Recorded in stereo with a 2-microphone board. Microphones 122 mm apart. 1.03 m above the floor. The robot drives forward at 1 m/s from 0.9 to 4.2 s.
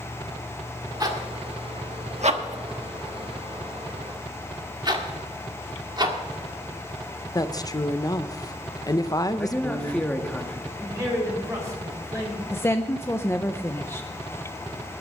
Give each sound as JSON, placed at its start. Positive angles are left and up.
{"t": 1.0, "sound": "a zipper", "side_deg": -30, "distance_m": 2.0}
{"t": 7.3, "sound": "a woman speaking", "side_deg": 30, "distance_m": 0.6}
{"t": 9.4, "sound": "a man speaking", "side_deg": 10, "distance_m": 1.4}
{"t": 10.8, "sound": "a man speaking", "side_deg": -25, "distance_m": 5.0}
{"t": 12.5, "sound": "a woman speaking", "side_deg": 20, "distance_m": 0.6}